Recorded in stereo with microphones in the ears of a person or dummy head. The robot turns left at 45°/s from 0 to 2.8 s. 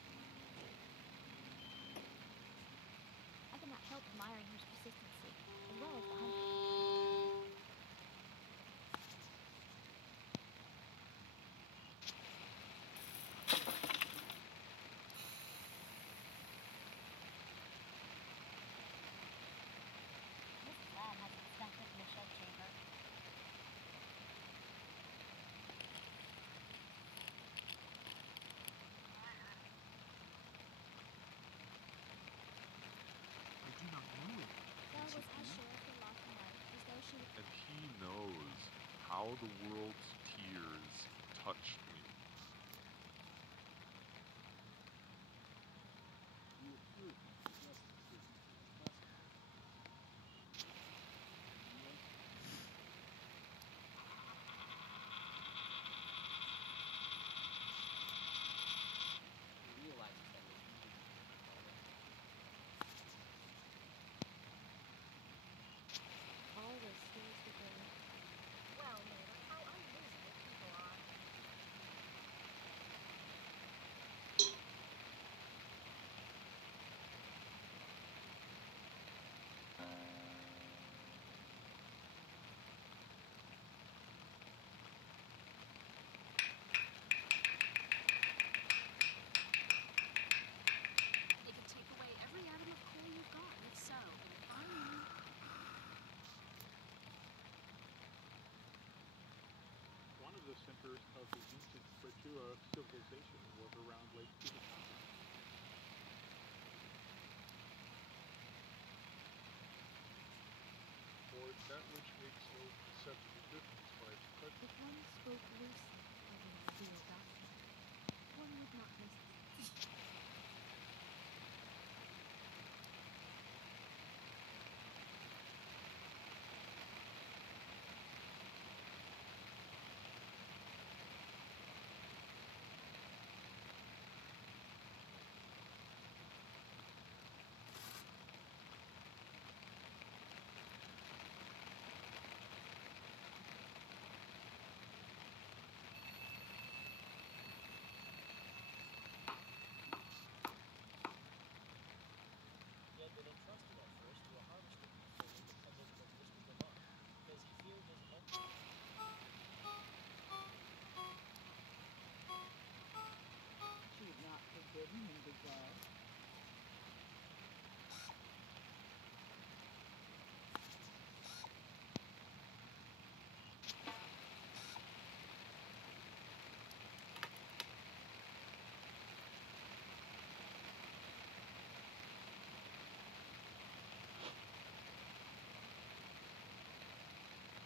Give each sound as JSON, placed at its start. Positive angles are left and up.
{"t": 1.9, "sound": "a thud", "side_deg": 50}
{"t": 3.5, "sound": "a woman speaking", "side_deg": 5}
{"t": 5.5, "sound": "a violin", "side_deg": 80}
{"t": 13.0, "sound": "an explosion", "side_deg": 40}
{"t": 15.1, "sound": "a hiss", "side_deg": -20}
{"t": 20.6, "sound": "a woman speaking", "side_deg": 15}
{"t": 25.7, "sound": "crumpling", "side_deg": 30}
{"t": 29.1, "sound": "a cat meowing", "side_deg": -60}
{"t": 33.6, "sound": "a man speaking", "side_deg": 90}
{"t": 34.9, "sound": "a woman speaking", "side_deg": 60}
{"t": 37.4, "sound": "a man speaking", "side_deg": -5}
{"t": 46.6, "sound": "a man speaking", "side_deg": 45}
{"t": 52.2, "sound": "a whoosh", "side_deg": 55}
{"t": 54.0, "sound": "a dropped coin", "side_deg": 35}
{"t": 59.6, "sound": "a man speaking", "side_deg": 30}
{"t": 66.5, "sound": "a woman speaking", "side_deg": -30}
{"t": 68.7, "sound": "a woman speaking", "side_deg": -15}
{"t": 74.4, "sound": "a cowbell", "side_deg": -45}
{"t": 79.8, "sound": "a guitar", "side_deg": 0}
{"t": 86.4, "sound": "a clap", "side_deg": 60}
{"t": 91.5, "sound": "a woman speaking", "side_deg": -75}
{"t": 94.5, "sound": "breathing", "side_deg": 50}
{"t": 100.2, "sound": "a man speaking", "side_deg": 5}
{"t": 111.3, "sound": "a man speaking", "side_deg": 10}
{"t": 114.6, "sound": "a woman speaking", "side_deg": -80}
{"t": 119.3, "sound": "a sneeze", "side_deg": -65}
{"t": 137.7, "sound": "tearing paper", "side_deg": 65}
{"t": 145.9, "sound": "a phone ringing", "side_deg": -25}
{"t": 149.3, "sound": "chopping", "side_deg": 15}
{"t": 153.0, "sound": "a man speaking", "side_deg": -35}
{"t": 158.3, "sound": "a ringtone", "side_deg": 30}
{"t": 163.9, "sound": "a woman speaking", "side_deg": 40}
{"t": 167.9, "sound": "a drill", "side_deg": 60}
{"t": 173.9, "sound": "a snare drum", "side_deg": 10}
{"t": 177.0, "sound": "crushing", "side_deg": 0}
{"t": 184.1, "sound": "a whoosh", "side_deg": -30}